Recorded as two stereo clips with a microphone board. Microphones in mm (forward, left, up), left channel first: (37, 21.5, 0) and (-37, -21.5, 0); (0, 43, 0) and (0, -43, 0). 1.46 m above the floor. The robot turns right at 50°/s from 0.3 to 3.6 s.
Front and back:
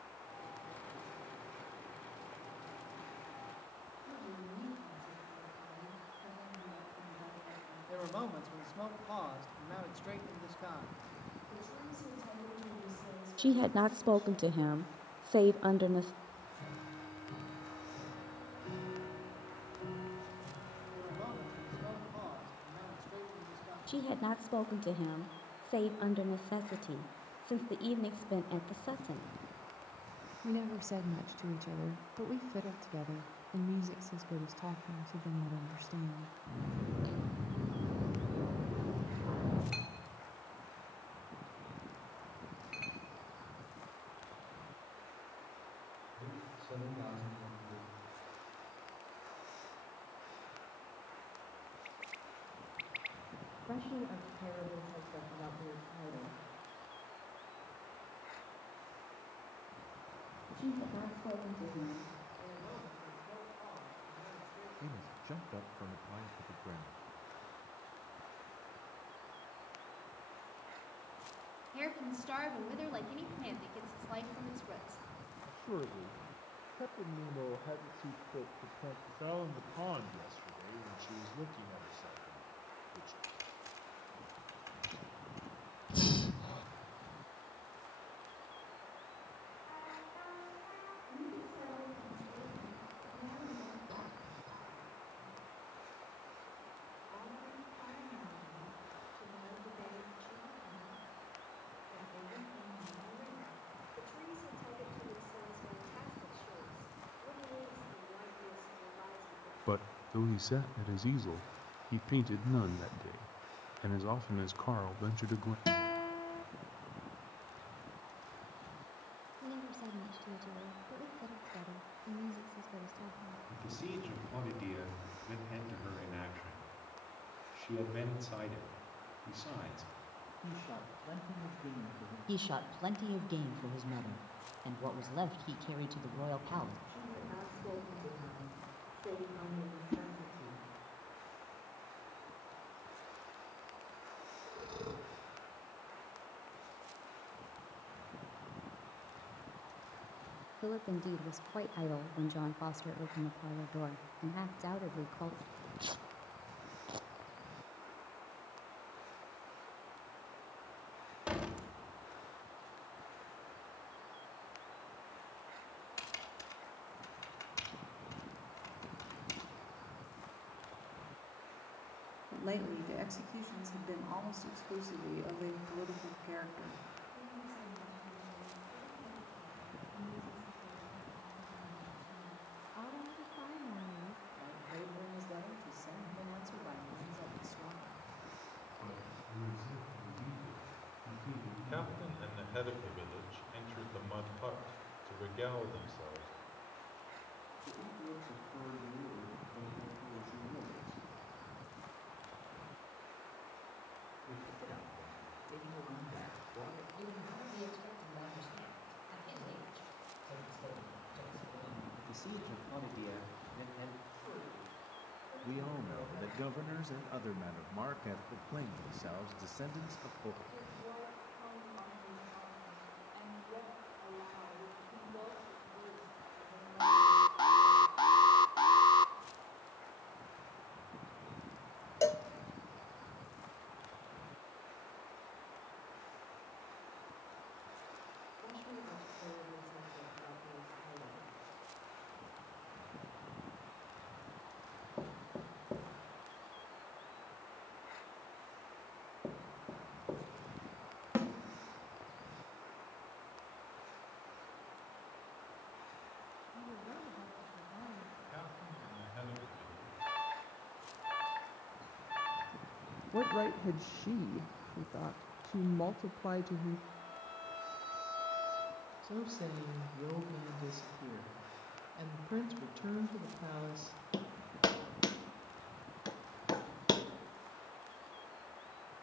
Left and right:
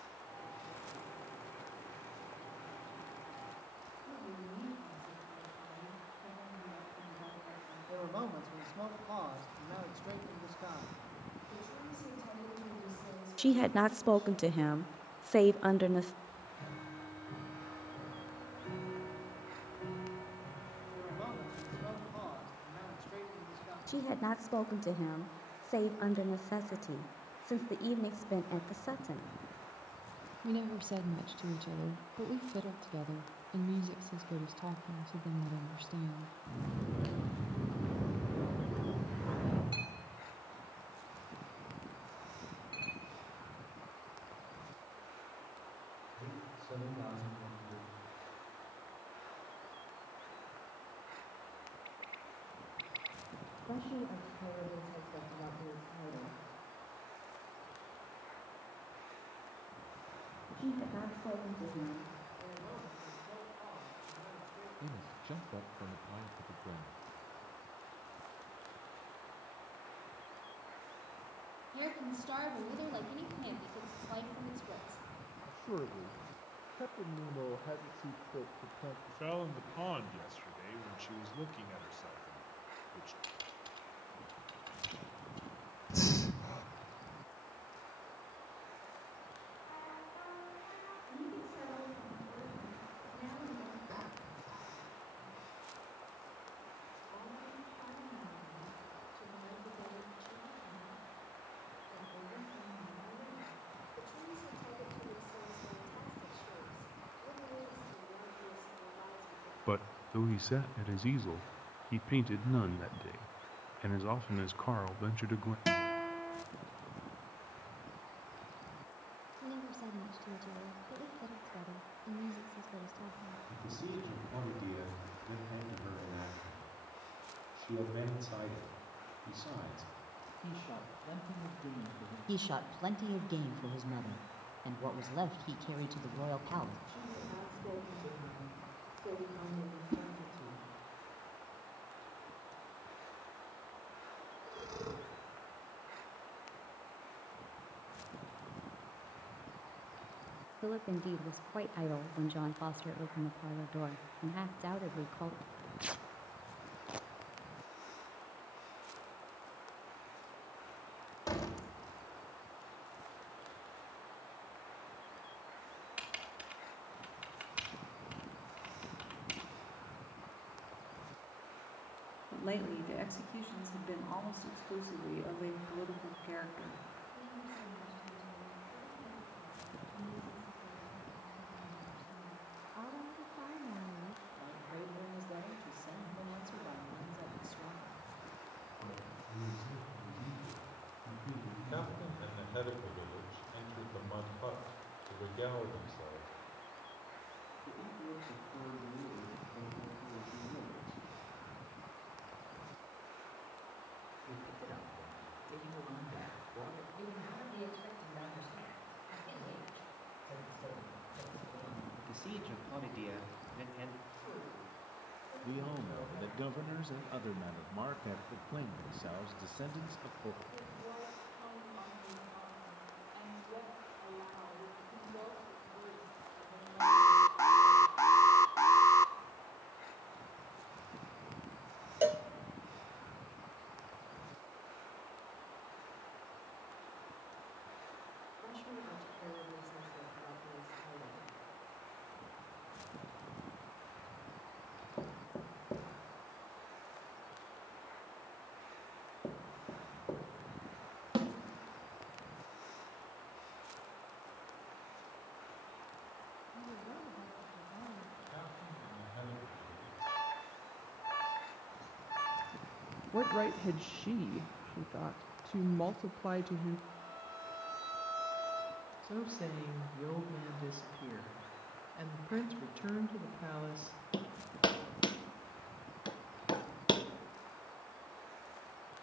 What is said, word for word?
There were moments when smoke paused, and now it straight into the sky. She had not spoken to him, save under necessity. She had not spoken to him, save under necessity, since the evening spent at the Sutton. We never said much to each other, but we fiddled together, and music's as good as talking to them that understand. seven thousand one hundred. Expression of terrible takes up about your title. She had not spoken to him. There were moments when smoke paused, and now it's straight. Amos jumped up from a pile to the ground. Hair can starve or wither like any plant that gets its life from its roots. Assuredly. Captain Nemo hadn't seen fit to plant the fell in the pond yesterday when she was looking at herself in the picture. You settled and important, but now you don't laugh. All you try now is survive the day without me. That everything never leaves. The trees are technically experienced fantastic shapes. Little leaves and white mist revives the picture. But though he sat at his easel, he painted none that day, and as often as Carl ventured a glance. We never said much to each other, but we fiddled together, and music's as good as talking. He perceived her quadripeda went hand to her in action. She had men inside it. Besides, he shot plenty of game for his He shot plenty of game for his mother, and what was left he carried to the royal palace. She had not spoken to him, save under necessity. Philip indeed was quite idle when John Foster opened the parlor door, and half-doubtedly called. But lately, the executions had been almost exclusively of a political character. We never said much to each other, but we fiddled together, and music's as good as talking to them that understand. All that will be fine now, Eve. Write Crater in his letter to send him an answer by means of the swamp. But though he sat at his easel, he painted. The captain and the head of the village entered the mud hut to regale themselves. To eat looks of hard labor and forefolish rewards. We picked it up and, taking a run back, brought it. We can hardly expect him to understand. I can't wait. Take it steady. Take it slow down. The siege of Potidaea went hand. We all know that governors and other men of mark have proclaimed themselves descendants of Homer. His wife hung on his arm and wept aloud with the convulsive burst of a mother. Expression of terrible takes up about his title. You were right about the design. Captain and the head of the village. What right had she, she thought, to multiply to him? So saying, the old man disappeared, and the prince returned to the palace.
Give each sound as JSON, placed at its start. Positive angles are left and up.
{"t": 4.1, "sound": "a woman speaking", "azimuth_deg": -160, "distance_m": 4.0}
{"t": 7.9, "sound": "a man speaking", "azimuth_deg": -55, "distance_m": 2.0}
{"t": 11.5, "sound": "a woman speaking", "azimuth_deg": 65, "distance_m": 7.5}
{"t": 13.4, "sound": "a woman speaking", "azimuth_deg": -175, "distance_m": 0.5}
{"t": 16.2, "sound": "ticking", "azimuth_deg": 35, "distance_m": 8.5}
{"t": 20.9, "sound": "a man speaking", "azimuth_deg": 170, "distance_m": 4.0}
{"t": 23.9, "sound": "a woman speaking", "azimuth_deg": 40, "distance_m": 1.2}
{"t": 30.4, "sound": "a woman speaking", "azimuth_deg": -95, "distance_m": 1.0}
{"t": 36.5, "sound": "snoring", "azimuth_deg": 175, "distance_m": 8.5}
{"t": 39.7, "sound": "a clink", "azimuth_deg": -65, "distance_m": 6.0}
{"t": 46.2, "sound": "a man speaking", "azimuth_deg": -130, "distance_m": 7.5}
{"t": 51.9, "sound": "a bird", "azimuth_deg": -80, "distance_m": 1.2}
{"t": 53.7, "sound": "a woman speaking", "azimuth_deg": 105, "distance_m": 2.5}
{"t": 60.6, "sound": "a woman speaking", "azimuth_deg": 20, "distance_m": 3.0}
{"t": 62.4, "sound": "a man speaking", "azimuth_deg": -25, "distance_m": 5.5}
{"t": 64.8, "sound": "a man speaking", "azimuth_deg": -100, "distance_m": 0.9}
{"t": 71.7, "sound": "a woman speaking", "azimuth_deg": -70, "distance_m": 3.5}
{"t": 75.5, "sound": "a man speaking", "azimuth_deg": 50, "distance_m": 0.9}
{"t": 79.1, "sound": "a man speaking", "azimuth_deg": 175, "distance_m": 1.5}
{"t": 83.2, "sound": "typing on a keyboard", "azimuth_deg": -100, "distance_m": 3.0}
{"t": 85.9, "sound": "breathing", "azimuth_deg": 40, "distance_m": 1.1}
{"t": 89.7, "sound": "a trumpet", "azimuth_deg": 80, "distance_m": 9.0}
{"t": 91.1, "sound": "a woman speaking", "azimuth_deg": 180, "distance_m": 7.0}
{"t": 93.9, "sound": "a cough", "azimuth_deg": -145, "distance_m": 8.0}
{"t": 97.1, "sound": "a woman speaking", "azimuth_deg": 105, "distance_m": 5.0}
{"t": 104.0, "sound": "a woman speaking", "azimuth_deg": 105, "distance_m": 4.5}
{"t": 109.7, "sound": "a man speaking", "azimuth_deg": 20, "distance_m": 0.5}
{"t": 115.7, "sound": "a guitar", "azimuth_deg": 0, "distance_m": 0.8}
{"t": 119.4, "sound": "a woman speaking", "azimuth_deg": -120, "distance_m": 1.5}
{"t": 123.5, "sound": "a man speaking", "azimuth_deg": -60, "distance_m": 3.5}
{"t": 130.4, "sound": "a man speaking", "azimuth_deg": 85, "distance_m": 2.5}
{"t": 132.3, "sound": "a man speaking", "azimuth_deg": -120, "distance_m": 1.5}
{"t": 136.9, "sound": "a woman speaking", "azimuth_deg": -85, "distance_m": 5.0}
{"t": 139.9, "sound": "a whoosh", "azimuth_deg": -60, "distance_m": 1.0}
{"t": 144.5, "sound": "breathing", "azimuth_deg": -135, "distance_m": 2.0}
{"t": 150.6, "sound": "a woman speaking", "azimuth_deg": -20, "distance_m": 1.0}
{"t": 155.4, "sound": "tearing paper", "azimuth_deg": -165, "distance_m": 0.5}
{"t": 161.3, "sound": "a door slam", "azimuth_deg": 135, "distance_m": 2.0}
{"t": 166.0, "sound": "typing on a keyboard", "azimuth_deg": -15, "distance_m": 3.0}
{"t": 172.3, "sound": "a woman speaking", "azimuth_deg": 155, "distance_m": 3.0}
{"t": 177.1, "sound": "a woman speaking", "azimuth_deg": 90, "distance_m": 9.0}
{"t": 182.8, "sound": "a woman speaking", "azimuth_deg": -30, "distance_m": 1.1}
{"t": 184.3, "sound": "a man speaking", "azimuth_deg": -100, "distance_m": 3.0}
{"t": 188.8, "sound": "a man speaking", "azimuth_deg": 90, "distance_m": 10.0}
{"t": 191.6, "sound": "a man speaking", "azimuth_deg": 115, "distance_m": 5.0}
{"t": 197.7, "sound": "a man speaking", "azimuth_deg": 80, "distance_m": 3.0}
{"t": 204.3, "sound": "a man speaking", "azimuth_deg": -30, "distance_m": 4.0}
{"t": 206.9, "sound": "a man speaking", "azimuth_deg": 20, "distance_m": 7.5}
{"t": 211.9, "sound": "a man speaking", "azimuth_deg": -15, "distance_m": 3.0}
{"t": 214.0, "sound": "a man speaking", "azimuth_deg": 70, "distance_m": 7.0}
{"t": 215.4, "sound": "a man speaking", "azimuth_deg": -105, "distance_m": 1.4}
{"t": 220.5, "sound": "a woman speaking", "azimuth_deg": -115, "distance_m": 5.0}
{"t": 226.8, "sound": "an alarm", "azimuth_deg": 40, "distance_m": 0.7}
{"t": 232.0, "sound": "a cowbell", "azimuth_deg": -25, "distance_m": 1.1}
{"t": 238.4, "sound": "a woman speaking", "azimuth_deg": 0, "distance_m": 4.5}
{"t": 245.0, "sound": "knocking", "azimuth_deg": 130, "distance_m": 1.8}
{"t": 251.2, "sound": "a snare drum", "azimuth_deg": -90, "distance_m": 2.0}
{"t": 256.5, "sound": "a woman speaking", "azimuth_deg": 85, "distance_m": 3.0}
{"t": 258.2, "sound": "a man speaking", "azimuth_deg": 105, "distance_m": 8.5}
{"t": 260.0, "sound": "an alarm", "azimuth_deg": 140, "distance_m": 2.5}
{"t": 263.1, "sound": "a woman speaking", "azimuth_deg": -10, "distance_m": 0.6}
{"t": 266.9, "sound": "a violin", "azimuth_deg": -140, "distance_m": 7.5}
{"t": 269.0, "sound": "a woman speaking", "azimuth_deg": -165, "distance_m": 2.5}
{"t": 274.1, "sound": "hammering", "azimuth_deg": 65, "distance_m": 1.1}